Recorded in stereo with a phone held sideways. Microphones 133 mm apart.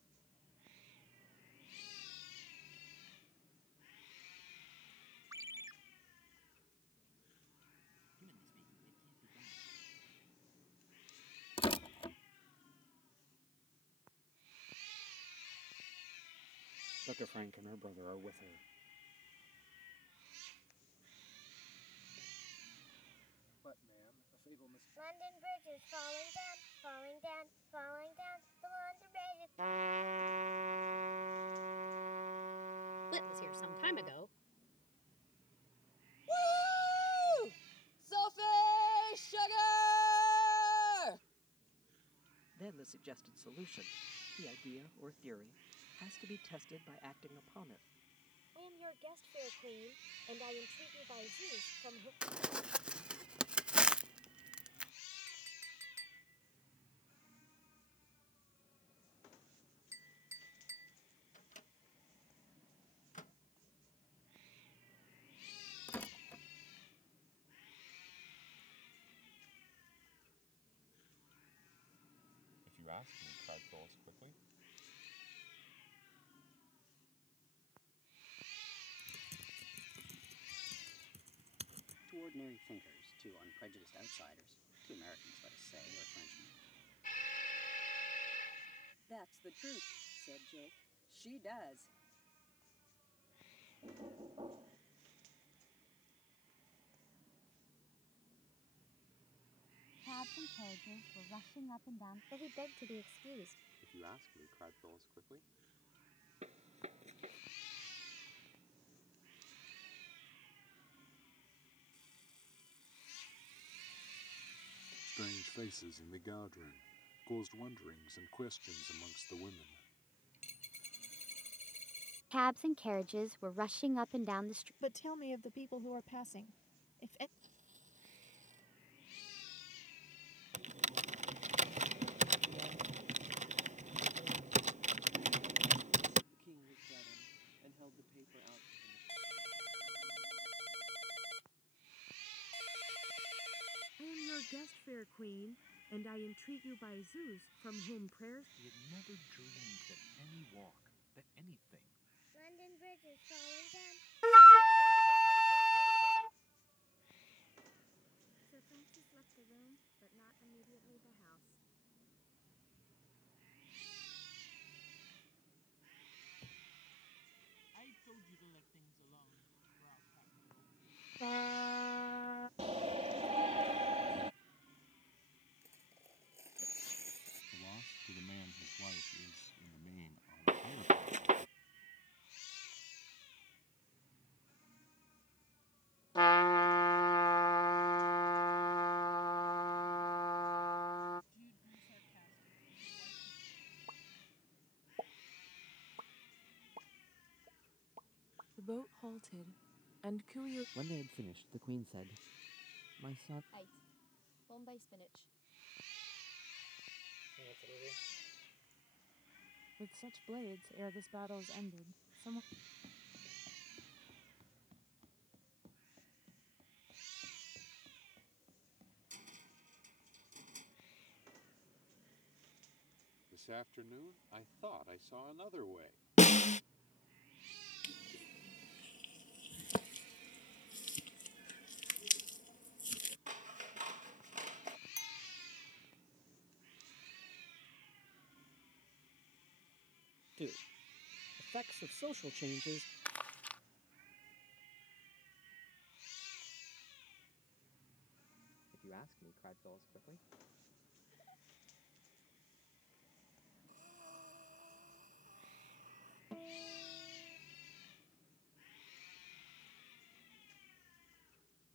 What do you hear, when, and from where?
5.3 s a ringtone: 25° right (ahead or behind)
8.2 s a man speaking: 70° right (ahead or behind)
11.6 s tearing paper: 40° left (ahead or behind)
17.1 s a man speaking: 60° right (ahead or behind)
23.6 s a man speaking: 40° left (ahead or behind)
25.0 s singing: 10° right (ahead or behind)
29.6 s a trumpet: 65° right (ahead or behind)
33.1 s a woman speaking: 80° left
36.3 s a shout: 30° left (ahead or behind)
42.6 s a man speaking: 10° right (ahead or behind)
48.5 s a woman speaking: 45° right (ahead or behind)
52.2 s crumpling: 10° right (ahead or behind)
55.3 s a clink: 20° right (ahead or behind)
61.3 s a microwave: 70° left (ahead or behind)
65.9 s tearing paper: 15° left (ahead or behind)
72.7 s a man speaking: 65° right (ahead or behind)
79.0 s typing on a keyboard: 50° right (ahead or behind)
82.1 s a man speaking: 5° left (ahead or behind)
87.0 s an alarm: 80° left
89.1 s a woman speaking: centre (ahead or behind)
93.8 s knocking: 45° right (ahead or behind)
100.0 s a woman speaking: 30° left (ahead or behind)
102.3 s a woman speaking: 20° right (ahead or behind)
103.8 s a man speaking: 30° right (ahead or behind)
106.4 s a gunshot: 60° right (ahead or behind)
111.9 s a running tap: 5° left (ahead or behind)
115.1 s a man speaking: 30° left (ahead or behind)
120.3 s a dropped coin: 70° left (ahead or behind)
122.3 s a woman speaking: 10° right (ahead or behind)
124.8 s a woman speaking: 60° left (ahead or behind)
127.4 s tearing paper: 70° right (ahead or behind)
130.5 s typing on a keyboard: 65° right (ahead or behind)
136.3 s a woman speaking: 75° right (ahead or behind)
139.1 s a ringtone: 50° left (ahead or behind)
144.0 s a woman speaking: 15° left (ahead or behind)
148.6 s a man speaking: 10° right (ahead or behind)
152.3 s singing: 10° left (ahead or behind)
154.2 s a flute: 5° right (ahead or behind)
158.5 s a woman speaking: 15° left (ahead or behind)
162.7 s a thud: 60° left (ahead or behind)
167.7 s a woman speaking: 65° left (ahead or behind)
171.2 s a trumpet: 55° left (ahead or behind)
172.6 s a shout: 55° right (ahead or behind)
175.6 s a dropped coin: 20° right (ahead or behind)
177.5 s a man speaking: 60° left (ahead or behind)
180.5 s a gunshot: 65° right (ahead or behind)
186.2 s a trumpet: 35° left (ahead or behind)
191.3 s a woman speaking: 85° left
193.9 s a pop: 85° right
198.6 s a woman speaking: centre (ahead or behind)
200.8 s a man speaking: 40° right (ahead or behind)
203.5 s a woman speaking: 40° left (ahead or behind)
207.4 s a man speaking: 70° right (ahead or behind)
209.8 s a woman speaking: 30° right (ahead or behind)
212.5 s running footsteps: 50° right (ahead or behind)
219.1 s a cupboard door: 80° right
223.3 s a man speaking: 65° right (ahead or behind)
226.2 s a snare drum: 60° left (ahead or behind)
227.8 s crushing: 80° left
233.3 s scissors: 70° right (ahead or behind)
235.0 s a clink: 25° right (ahead or behind)
240.4 s a man speaking: 55° right (ahead or behind)
243.1 s crumpling: 10° left (ahead or behind)
248.7 s a man speaking: 80° left
251.1 s a giggle: 55° left (ahead or behind)
253.7 s breathing: 85° right
256.3 s a guitar: centre (ahead or behind)